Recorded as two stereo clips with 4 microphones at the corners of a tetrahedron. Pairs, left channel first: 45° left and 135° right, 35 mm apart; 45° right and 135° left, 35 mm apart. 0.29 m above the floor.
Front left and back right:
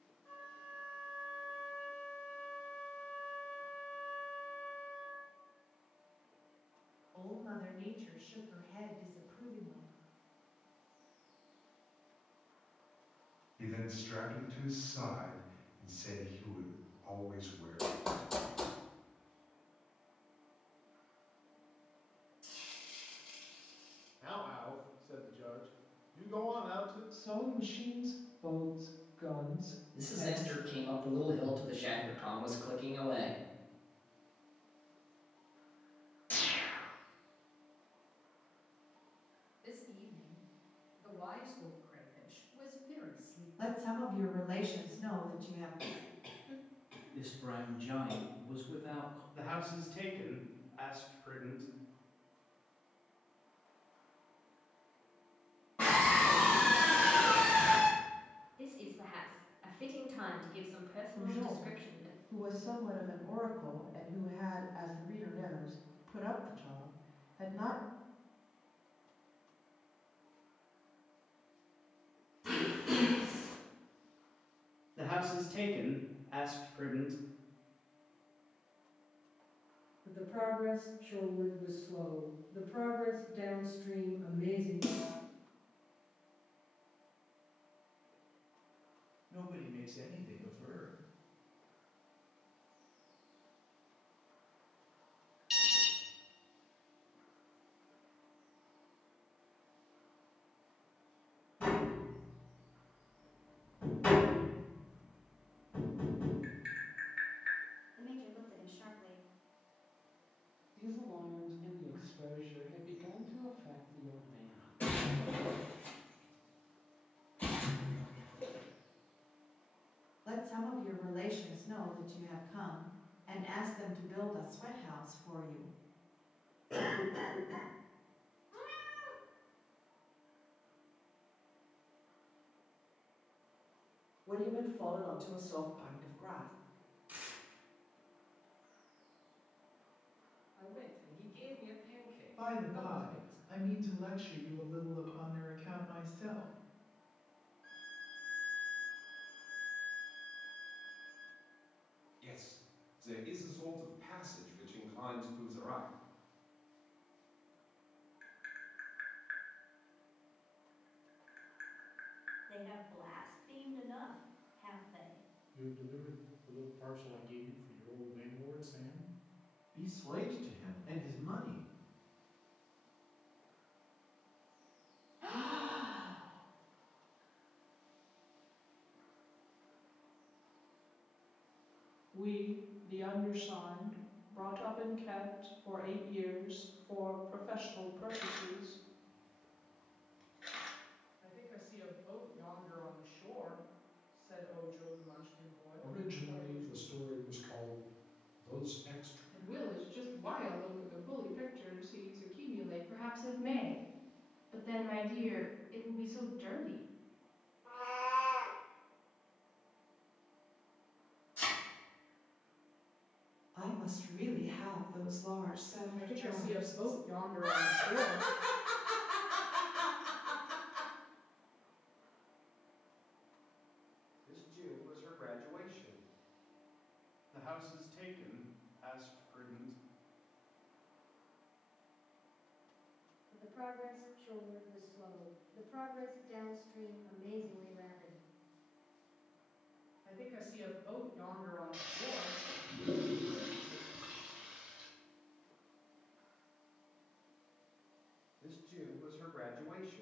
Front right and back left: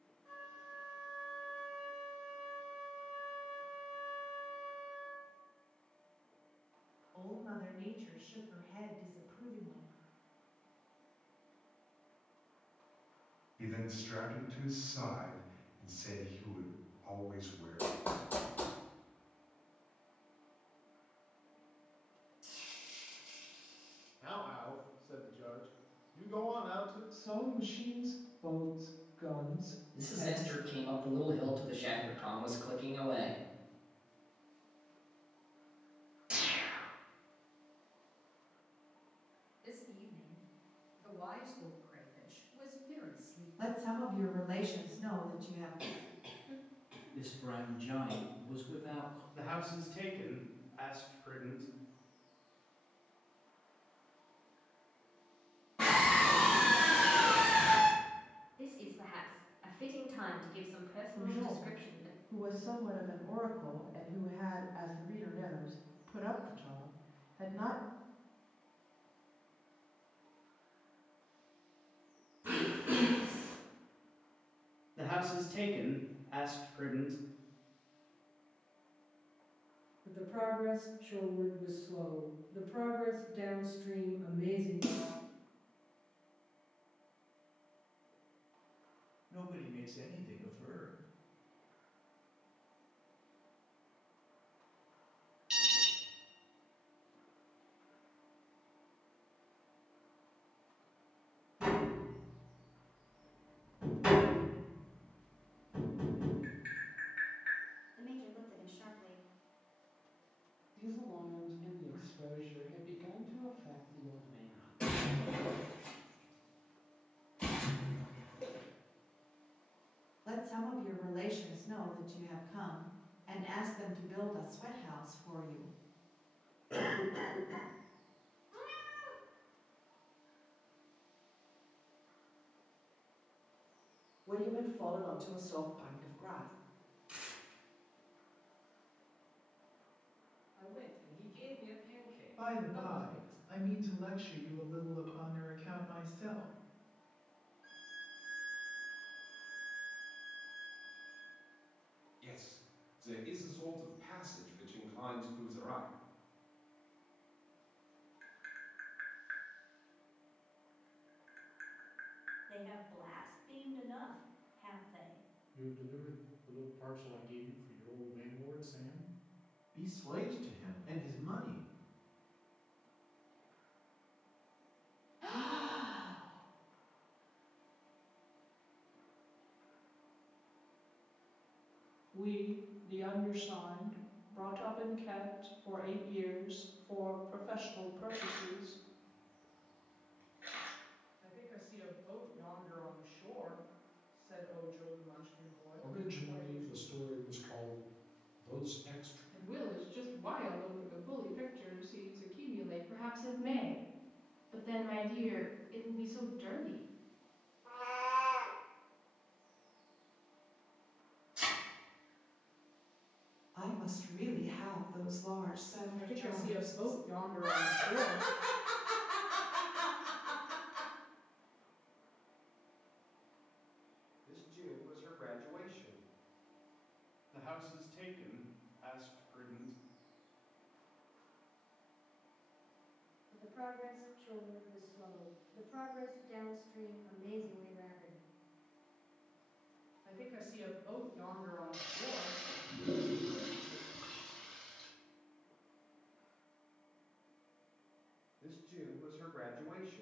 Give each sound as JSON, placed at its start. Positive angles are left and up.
{"t": 0.2, "sound": "a flute", "azimuth_deg": 45, "distance_m": 2.0}
{"t": 7.1, "sound": "a woman speaking", "azimuth_deg": 110, "distance_m": 1.8}
{"t": 13.6, "sound": "a man speaking", "azimuth_deg": 50, "distance_m": 1.3}
{"t": 17.8, "sound": "running footsteps", "azimuth_deg": -30, "distance_m": 0.5}
{"t": 22.4, "sound": "frying", "azimuth_deg": 85, "distance_m": 1.3}
{"t": 24.2, "sound": "a man speaking", "azimuth_deg": -85, "distance_m": 0.9}
{"t": 27.1, "sound": "a woman speaking", "azimuth_deg": 15, "distance_m": 1.7}
{"t": 29.9, "sound": "a man speaking", "azimuth_deg": 140, "distance_m": 1.2}
{"t": 36.3, "sound": "a whoosh", "azimuth_deg": 70, "distance_m": 1.0}
{"t": 39.6, "sound": "a woman speaking", "azimuth_deg": 45, "distance_m": 1.7}
{"t": 43.6, "sound": "a woman speaking", "azimuth_deg": 70, "distance_m": 1.9}
{"t": 45.8, "sound": "a cough", "azimuth_deg": 85, "distance_m": 1.7}
{"t": 47.1, "sound": "a man speaking", "azimuth_deg": 15, "distance_m": 1.6}
{"t": 49.3, "sound": "a man speaking", "azimuth_deg": 10, "distance_m": 1.8}
{"t": 55.8, "sound": "a scream", "azimuth_deg": 20, "distance_m": 1.6}
{"t": 58.6, "sound": "a woman speaking", "azimuth_deg": 165, "distance_m": 1.1}
{"t": 61.1, "sound": "a woman speaking", "azimuth_deg": 135, "distance_m": 1.6}
{"t": 72.4, "sound": "throat clearing", "azimuth_deg": 140, "distance_m": 0.9}
{"t": 75.0, "sound": "a man speaking", "azimuth_deg": -165, "distance_m": 1.0}
{"t": 80.0, "sound": "a woman speaking", "azimuth_deg": 30, "distance_m": 1.4}
{"t": 84.8, "sound": "a snare drum", "azimuth_deg": 160, "distance_m": 0.9}
{"t": 89.3, "sound": "a man speaking", "azimuth_deg": -150, "distance_m": 1.2}
{"t": 95.5, "sound": "an alarm", "azimuth_deg": 155, "distance_m": 0.7}
{"t": 101.6, "sound": "tapping", "azimuth_deg": 75, "distance_m": 1.8}
{"t": 106.4, "sound": "tapping", "azimuth_deg": 165, "distance_m": 1.2}
{"t": 108.0, "sound": "a woman speaking", "azimuth_deg": 5, "distance_m": 1.8}
{"t": 110.8, "sound": "a woman speaking", "azimuth_deg": -135, "distance_m": 1.1}
{"t": 114.8, "sound": "a splash", "azimuth_deg": 20, "distance_m": 1.4}
{"t": 120.2, "sound": "a woman speaking", "azimuth_deg": 30, "distance_m": 1.5}
{"t": 126.7, "sound": "a cough", "azimuth_deg": -5, "distance_m": 1.0}
{"t": 128.5, "sound": "a cat meowing", "azimuth_deg": 70, "distance_m": 1.4}
{"t": 134.3, "sound": "a woman speaking", "azimuth_deg": 20, "distance_m": 1.2}
{"t": 137.1, "sound": "tearing paper", "azimuth_deg": -170, "distance_m": 0.6}
{"t": 140.6, "sound": "a man speaking", "azimuth_deg": 35, "distance_m": 1.8}
{"t": 142.4, "sound": "a woman speaking", "azimuth_deg": 135, "distance_m": 1.3}
{"t": 147.6, "sound": "a violin", "azimuth_deg": 50, "distance_m": 1.7}
{"t": 152.2, "sound": "a man speaking", "azimuth_deg": 75, "distance_m": 1.5}
{"t": 158.2, "sound": "tapping", "azimuth_deg": -150, "distance_m": 0.5}
{"t": 162.5, "sound": "a woman speaking", "azimuth_deg": 85, "distance_m": 1.4}
{"t": 165.5, "sound": "a man speaking", "azimuth_deg": -50, "distance_m": 1.1}
{"t": 169.7, "sound": "a man speaking", "azimuth_deg": 60, "distance_m": 1.9}
{"t": 175.2, "sound": "a gasp", "azimuth_deg": -125, "distance_m": 0.5}
{"t": 182.1, "sound": "a woman speaking", "azimuth_deg": 40, "distance_m": 0.9}
{"t": 188.1, "sound": "a camera shutter", "azimuth_deg": 130, "distance_m": 0.8}
{"t": 191.2, "sound": "a woman speaking", "azimuth_deg": 90, "distance_m": 1.8}
{"t": 195.8, "sound": "a man speaking", "azimuth_deg": 70, "distance_m": 1.1}
{"t": 199.3, "sound": "a woman speaking", "azimuth_deg": 135, "distance_m": 1.9}
{"t": 202.9, "sound": "a woman speaking", "azimuth_deg": 25, "distance_m": 1.8}
{"t": 207.7, "sound": "a cat meowing", "azimuth_deg": 15, "distance_m": 1.3}
{"t": 211.4, "sound": "a thud", "azimuth_deg": 75, "distance_m": 1.2}
{"t": 213.5, "sound": "a woman speaking", "azimuth_deg": -105, "distance_m": 1.0}
{"t": 216.0, "sound": "a woman speaking", "azimuth_deg": 0, "distance_m": 1.6}
{"t": 217.4, "sound": "laughter", "azimuth_deg": -10, "distance_m": 1.2}
{"t": 224.2, "sound": "a man speaking", "azimuth_deg": 15, "distance_m": 1.4}
{"t": 227.3, "sound": "a man speaking", "azimuth_deg": 80, "distance_m": 1.7}
{"t": 233.3, "sound": "a woman speaking", "azimuth_deg": 30, "distance_m": 0.9}
{"t": 240.1, "sound": "a woman speaking", "azimuth_deg": 95, "distance_m": 1.4}
{"t": 241.7, "sound": "a toilet flushing", "azimuth_deg": -105, "distance_m": 0.8}
{"t": 248.4, "sound": "a man speaking", "azimuth_deg": 95, "distance_m": 1.2}